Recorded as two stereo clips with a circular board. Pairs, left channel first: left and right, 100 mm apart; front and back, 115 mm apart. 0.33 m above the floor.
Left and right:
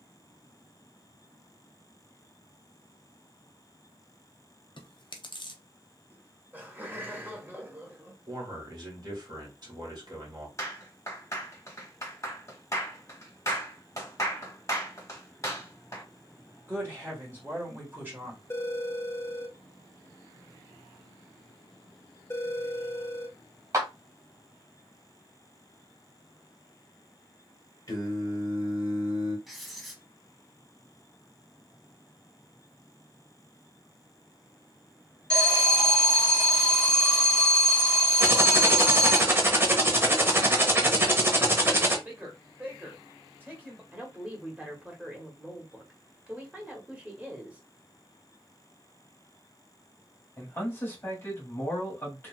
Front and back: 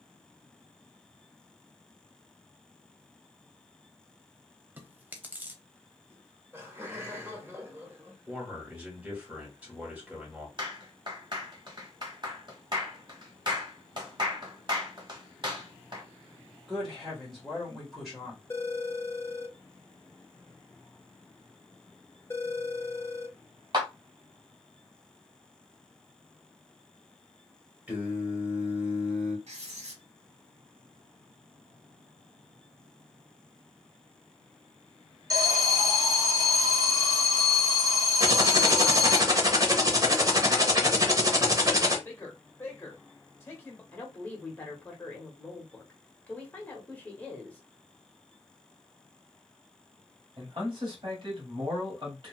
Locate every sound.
4.8 s chewing: 110° left, 0.6 m
6.1 s laughter: 135° right, 0.9 m
8.3 s a man speaking: 105° right, 1.6 m
10.6 s a clap: 145° left, 1.4 m
16.7 s a woman speaking: 90° right, 1.3 m
18.5 s a phone ringing: 50° left, 0.5 m
23.7 s a clap: 140° right, 1.2 m
27.9 s singing: 110° left, 1.3 m
29.5 s writing: straight behind, 0.8 m
35.3 s an alarm: 160° left, 1.2 m
38.2 s typing on a keyboard: 140° right, 0.8 m
42.0 s a man speaking: 40° right, 1.3 m
43.9 s a woman speaking: 45° right, 1.1 m
50.4 s a man speaking: 150° left, 1.8 m